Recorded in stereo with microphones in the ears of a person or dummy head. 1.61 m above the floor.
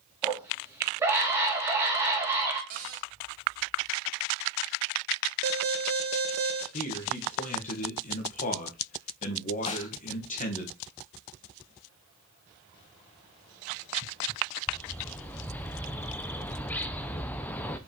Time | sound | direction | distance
0.2 | a scream | 10° right (ahead or behind) | 3.5 m
2.7 | a cupboard door | 45° right (ahead or behind) | 1.7 m
5.4 | an alarm | 65° right (ahead or behind) | 1.8 m
6.7 | a man speaking | 45° left (ahead or behind) | 1.8 m
9.7 | dishes clattering | 25° left (ahead or behind) | 0.9 m
14.7 | a bird | 10° left (ahead or behind) | 0.8 m